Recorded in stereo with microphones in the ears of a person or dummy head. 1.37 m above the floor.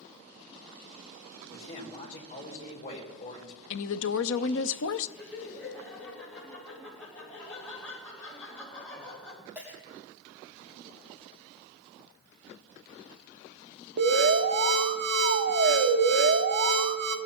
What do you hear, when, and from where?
1.5 s a man speaking: 50° left (ahead or behind), 4 m
3.7 s a woman speaking: 75° left (ahead or behind), 0.6 m
5.2 s laughter: 15° left (ahead or behind), 2.5 m
9.6 s a dropped coin: centre (ahead or behind), 5 m
14.0 s an alarm: 50° right (ahead or behind), 1.2 m